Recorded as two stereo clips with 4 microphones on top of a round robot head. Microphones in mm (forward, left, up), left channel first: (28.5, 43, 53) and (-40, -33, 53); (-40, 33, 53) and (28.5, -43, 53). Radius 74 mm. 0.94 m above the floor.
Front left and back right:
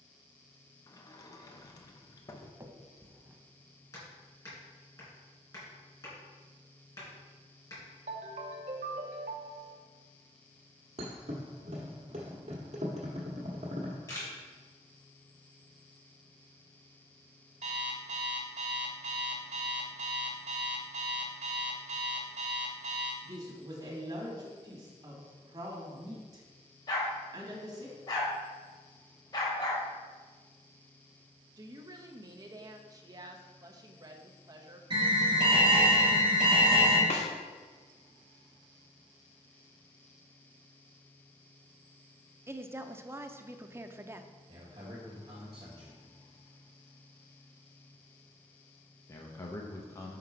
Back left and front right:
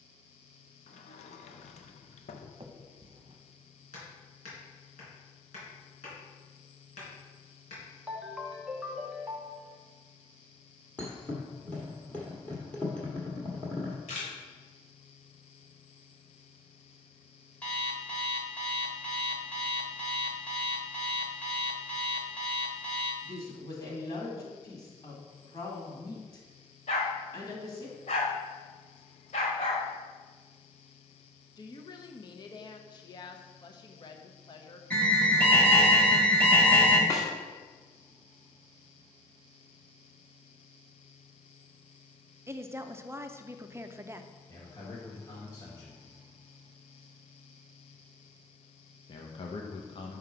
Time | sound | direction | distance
0.9 | a sliding door | 105° left | 0.6 m
2.6 | a finger snap | 70° right | 0.8 m
3.9 | hammering | 105° left | 3 m
8.1 | a ringtone | 135° right | 0.7 m
11.0 | a thud | 155° right | 1.5 m
14.1 | a camera shutter | 110° left | 3 m
17.6 | an alarm clock | 150° right | 1.4 m
23.2 | a woman speaking | straight behind | 2 m
26.9 | a dog barking | 100° left | 1.1 m
31.6 | a woman speaking | 175° left | 0.8 m
34.9 | an alarm | 155° right | 1.7 m
37.1 | a snare drum | 70° left | 1.1 m
42.5 | a woman speaking | 90° right | 0.5 m
44.5 | a man speaking | straight behind | 1.6 m
49.1 | a man speaking | 105° left | 0.9 m